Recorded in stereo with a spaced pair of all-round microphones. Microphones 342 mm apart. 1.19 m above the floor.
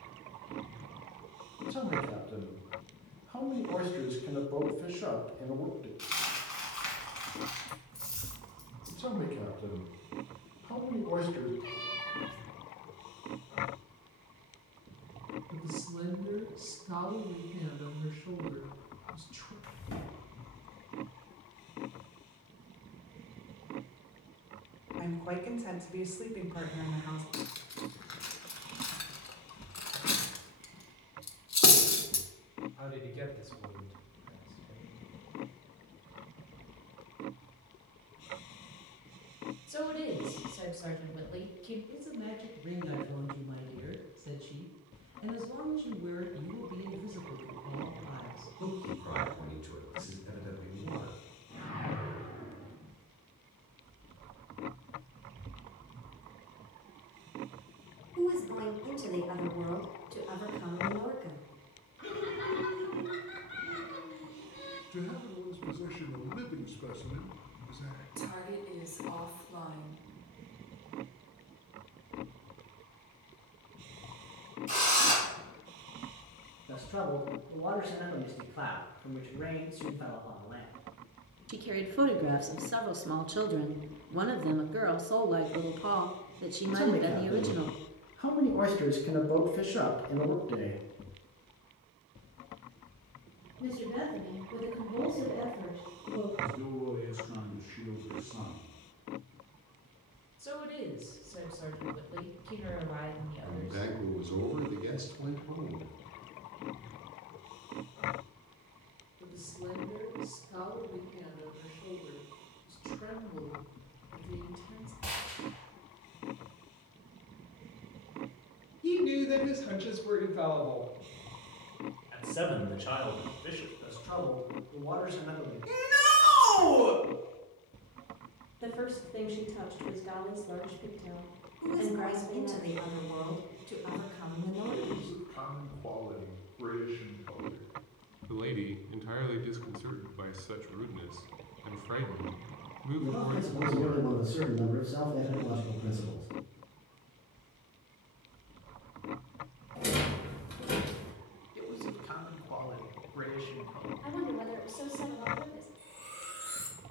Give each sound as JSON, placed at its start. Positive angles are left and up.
{"t": 1.6, "sound": "a man speaking", "side_deg": 5, "distance_m": 1.5}
{"t": 6.0, "sound": "a dropped coin", "side_deg": 0, "distance_m": 1.9}
{"t": 8.9, "sound": "a man speaking", "side_deg": 20, "distance_m": 1.8}
{"t": 11.6, "sound": "a cat meowing", "side_deg": 10, "distance_m": 0.6}
{"t": 15.5, "sound": "a woman speaking", "side_deg": -65, "distance_m": 1.2}
{"t": 19.6, "sound": "a crack", "side_deg": 55, "distance_m": 2.0}
{"t": 25.0, "sound": "a woman speaking", "side_deg": 15, "distance_m": 1.0}
{"t": 27.3, "sound": "cutlery clinking", "side_deg": 50, "distance_m": 0.5}
{"t": 32.8, "sound": "a man speaking", "side_deg": 15, "distance_m": 2.5}
{"t": 39.7, "sound": "a woman speaking", "side_deg": 20, "distance_m": 2.0}
{"t": 41.9, "sound": "a woman speaking", "side_deg": -40, "distance_m": 0.9}
{"t": 48.6, "sound": "a man speaking", "side_deg": 40, "distance_m": 2.0}
{"t": 51.5, "sound": "a whoosh", "side_deg": 20, "distance_m": 1.7}
{"t": 58.2, "sound": "a woman speaking", "side_deg": 40, "distance_m": 2.0}
{"t": 62.0, "sound": "laughter", "side_deg": 35, "distance_m": 0.9}
{"t": 64.9, "sound": "a man speaking", "side_deg": 30, "distance_m": 0.8}
{"t": 68.2, "sound": "a woman speaking", "side_deg": 25, "distance_m": 2.0}
{"t": 74.7, "sound": "a drill", "side_deg": 20, "distance_m": 1.7}
{"t": 76.7, "sound": "a man speaking", "side_deg": 50, "distance_m": 0.8}
{"t": 81.5, "sound": "a woman speaking", "side_deg": -45, "distance_m": 0.5}
{"t": 86.7, "sound": "a man speaking", "side_deg": 35, "distance_m": 0.8}
{"t": 93.6, "sound": "a woman speaking", "side_deg": 20, "distance_m": 1.4}
{"t": 96.4, "sound": "a man speaking", "side_deg": -5, "distance_m": 1.2}
{"t": 100.4, "sound": "a woman speaking", "side_deg": 15, "distance_m": 2.0}
{"t": 103.4, "sound": "a man speaking", "side_deg": -50, "distance_m": 0.9}
{"t": 109.2, "sound": "a woman speaking", "side_deg": 25, "distance_m": 1.6}
{"t": 115.0, "sound": "a gunshot", "side_deg": 5, "distance_m": 1.5}
{"t": 118.8, "sound": "a woman speaking", "side_deg": 30, "distance_m": 1.4}
{"t": 122.1, "sound": "a man speaking", "side_deg": 10, "distance_m": 1.4}
{"t": 123.8, "sound": "a man speaking", "side_deg": 50, "distance_m": 1.6}
{"t": 125.7, "sound": "a shout", "side_deg": 45, "distance_m": 1.8}
{"t": 128.6, "sound": "a woman speaking", "side_deg": 20, "distance_m": 1.0}
{"t": 131.6, "sound": "a woman speaking", "side_deg": 55, "distance_m": 1.2}
{"t": 134.7, "sound": "a man speaking", "side_deg": 10, "distance_m": 0.9}
{"t": 138.3, "sound": "a man speaking", "side_deg": -65, "distance_m": 0.6}
{"t": 143.0, "sound": "a man speaking", "side_deg": 10, "distance_m": 2.0}
{"t": 149.8, "sound": "a rattle", "side_deg": 25, "distance_m": 1.5}
{"t": 151.6, "sound": "a man speaking", "side_deg": 55, "distance_m": 0.8}
{"t": 154.0, "sound": "a woman speaking", "side_deg": 10, "distance_m": 1.1}
{"t": 155.8, "sound": "cutlery clinking", "side_deg": 30, "distance_m": 2.0}